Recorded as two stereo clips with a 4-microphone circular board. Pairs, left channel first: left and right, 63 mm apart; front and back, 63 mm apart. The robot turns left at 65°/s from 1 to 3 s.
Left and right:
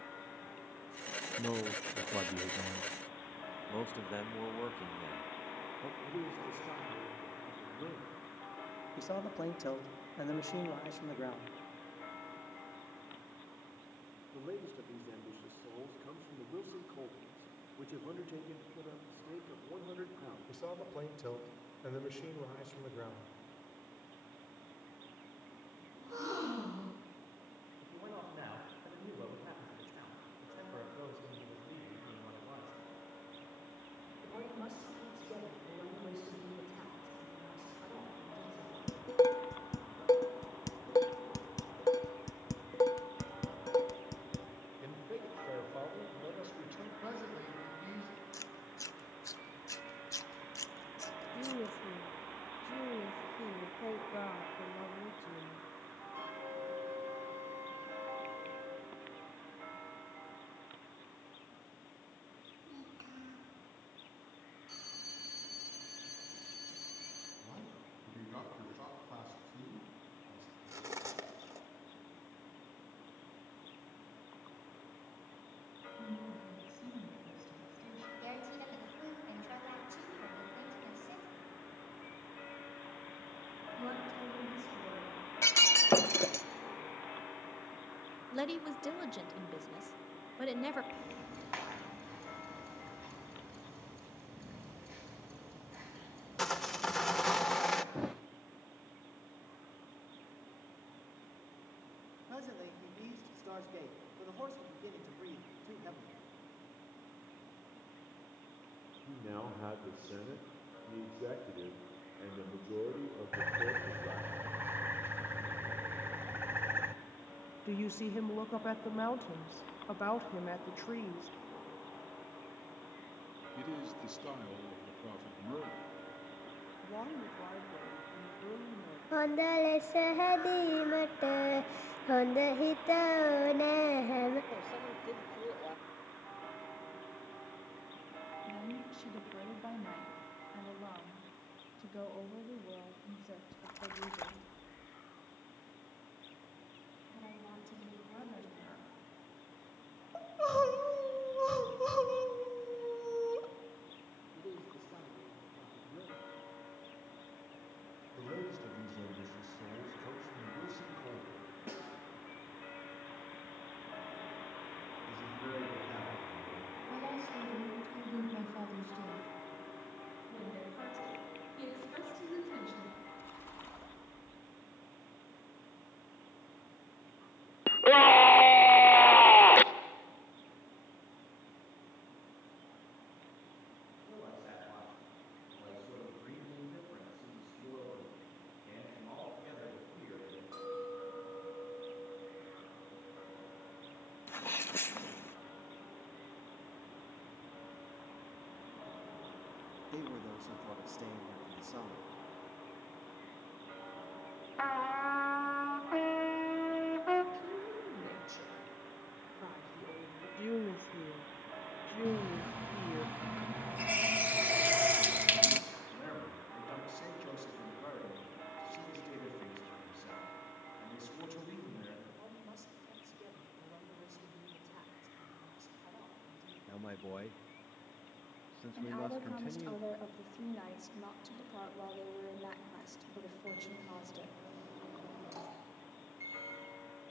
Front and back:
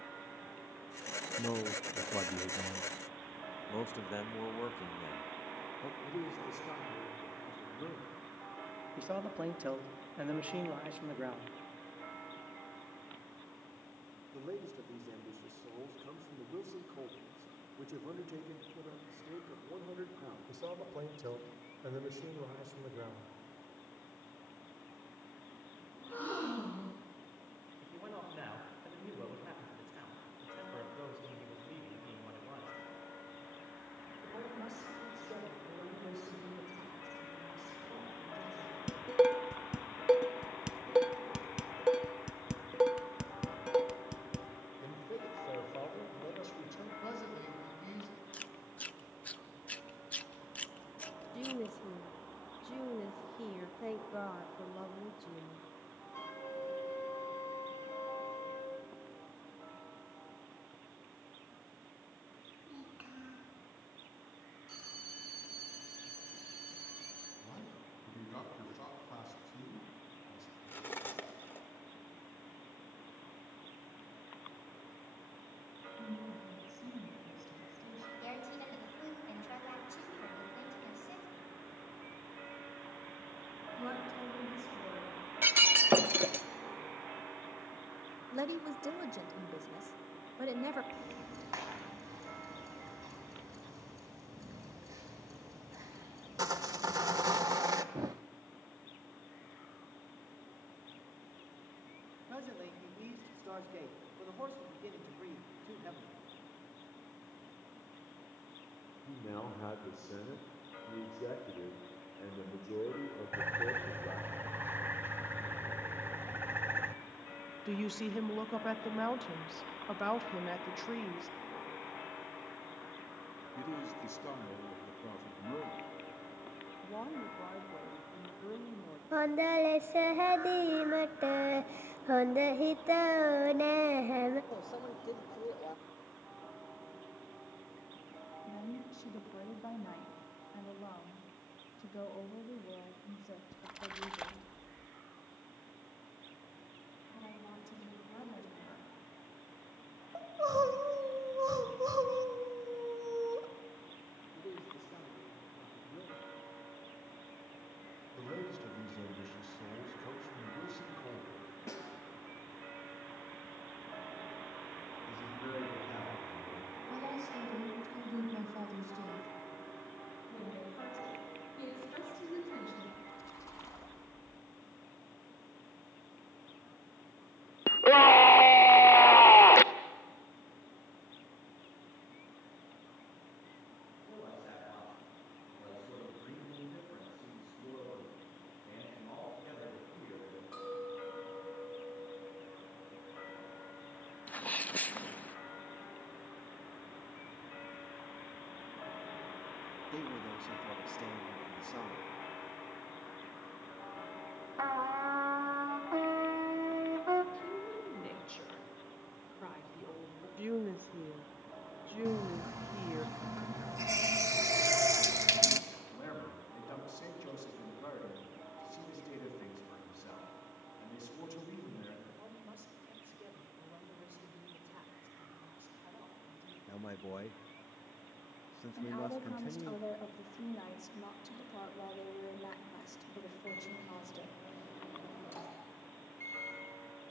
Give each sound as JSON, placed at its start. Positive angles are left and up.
{"t": 1.4, "sound": "a man speaking", "azimuth_deg": 15, "distance_m": 0.6}
{"t": 3.7, "sound": "a man speaking", "azimuth_deg": 40, "distance_m": 0.7}
{"t": 6.0, "sound": "a man speaking", "azimuth_deg": 35, "distance_m": 2.0}
{"t": 9.0, "sound": "a man speaking", "azimuth_deg": 110, "distance_m": 1.2}
{"t": 14.3, "sound": "a man speaking", "azimuth_deg": -145, "distance_m": 3.0}
{"t": 20.5, "sound": "a man speaking", "azimuth_deg": 175, "distance_m": 2.5}
{"t": 26.0, "sound": "a gasp", "azimuth_deg": -60, "distance_m": 8.0}
{"t": 27.8, "sound": "a man speaking", "azimuth_deg": -105, "distance_m": 4.0}
{"t": 34.2, "sound": "a woman speaking", "azimuth_deg": -165, "distance_m": 4.5}
{"t": 38.9, "sound": "dishes clattering", "azimuth_deg": 105, "distance_m": 0.6}
{"t": 44.8, "sound": "a man speaking", "azimuth_deg": -25, "distance_m": 3.0}
{"t": 47.0, "sound": "a man speaking", "azimuth_deg": -30, "distance_m": 5.0}
{"t": 48.3, "sound": "chewing", "azimuth_deg": 65, "distance_m": 0.6}
{"t": 51.3, "sound": "a woman speaking", "azimuth_deg": 90, "distance_m": 0.9}
{"t": 56.1, "sound": "a flute", "azimuth_deg": -45, "distance_m": 3.5}
{"t": 62.6, "sound": "a child speaking", "azimuth_deg": -110, "distance_m": 5.5}
{"t": 64.7, "sound": "a bell", "azimuth_deg": 0, "distance_m": 6.5}
{"t": 67.4, "sound": "a man speaking", "azimuth_deg": -35, "distance_m": 6.0}
{"t": 70.7, "sound": "cutlery clinking", "azimuth_deg": -55, "distance_m": 1.5}
{"t": 76.0, "sound": "a woman speaking", "azimuth_deg": -160, "distance_m": 8.5}
{"t": 78.2, "sound": "a woman speaking", "azimuth_deg": -40, "distance_m": 5.5}
{"t": 83.7, "sound": "a woman speaking", "azimuth_deg": -95, "distance_m": 7.5}
{"t": 85.4, "sound": "breaking glass", "azimuth_deg": 130, "distance_m": 1.0}
{"t": 88.3, "sound": "a woman speaking", "azimuth_deg": 180, "distance_m": 0.9}
{"t": 90.9, "sound": "ticking", "azimuth_deg": -140, "distance_m": 8.0}
{"t": 96.4, "sound": "sawing", "azimuth_deg": 175, "distance_m": 1.1}
{"t": 97.9, "sound": "a thud", "azimuth_deg": -175, "distance_m": 0.5}
{"t": 102.3, "sound": "a man speaking", "azimuth_deg": -125, "distance_m": 2.5}
{"t": 109.0, "sound": "a man speaking", "azimuth_deg": -30, "distance_m": 2.0}
{"t": 113.3, "sound": "a bird", "azimuth_deg": -135, "distance_m": 0.8}
{"t": 117.7, "sound": "a woman speaking", "azimuth_deg": 90, "distance_m": 1.0}
{"t": 123.5, "sound": "a man speaking", "azimuth_deg": -20, "distance_m": 1.2}
{"t": 126.8, "sound": "a woman speaking", "azimuth_deg": 55, "distance_m": 1.5}
{"t": 129.1, "sound": "singing", "azimuth_deg": 130, "distance_m": 0.6}
{"t": 134.5, "sound": "a microwave", "azimuth_deg": 15, "distance_m": 0.7}
{"t": 138.5, "sound": "a woman speaking", "azimuth_deg": -10, "distance_m": 1.6}
{"t": 143.5, "sound": "a splash", "azimuth_deg": 105, "distance_m": 0.5}
{"t": 147.1, "sound": "a woman speaking", "azimuth_deg": 20, "distance_m": 5.5}
{"t": 150.2, "sound": "crying", "azimuth_deg": 175, "distance_m": 2.5}
{"t": 154.3, "sound": "a man speaking", "azimuth_deg": 15, "distance_m": 3.0}
{"t": 158.1, "sound": "a man speaking", "azimuth_deg": -85, "distance_m": 3.5}
{"t": 161.7, "sound": "a snare drum", "azimuth_deg": -40, "distance_m": 3.5}
{"t": 165.1, "sound": "a man speaking", "azimuth_deg": 15, "distance_m": 8.0}
{"t": 166.9, "sound": "a woman speaking", "azimuth_deg": -140, "distance_m": 5.5}
{"t": 170.3, "sound": "a woman speaking", "azimuth_deg": 0, "distance_m": 7.5}
{"t": 172.9, "sound": "a splash", "azimuth_deg": 30, "distance_m": 9.5}
{"t": 177.7, "sound": "a scream", "azimuth_deg": 40, "distance_m": 0.6}
{"t": 184.1, "sound": "a man speaking", "azimuth_deg": -15, "distance_m": 8.5}
{"t": 190.5, "sound": "a clink", "azimuth_deg": -80, "distance_m": 5.0}
{"t": 194.3, "sound": "a sneeze", "azimuth_deg": 55, "distance_m": 0.7}
{"t": 199.9, "sound": "a man speaking", "azimuth_deg": -75, "distance_m": 1.1}
{"t": 204.6, "sound": "a trumpet", "azimuth_deg": 170, "distance_m": 1.5}
{"t": 207.3, "sound": "a woman speaking", "azimuth_deg": -70, "distance_m": 3.0}
{"t": 210.4, "sound": "a woman speaking", "azimuth_deg": 135, "distance_m": 0.8}
{"t": 212.1, "sound": "a running tap", "azimuth_deg": -155, "distance_m": 1.0}
{"t": 215.7, "sound": "a man speaking", "azimuth_deg": 20, "distance_m": 6.0}
{"t": 222.1, "sound": "a woman speaking", "azimuth_deg": -120, "distance_m": 4.0}
{"t": 226.7, "sound": "a man speaking", "azimuth_deg": 25, "distance_m": 0.5}
{"t": 228.8, "sound": "a woman speaking", "azimuth_deg": 0, "distance_m": 2.5}
{"t": 233.5, "sound": "a microwave", "azimuth_deg": -50, "distance_m": 7.5}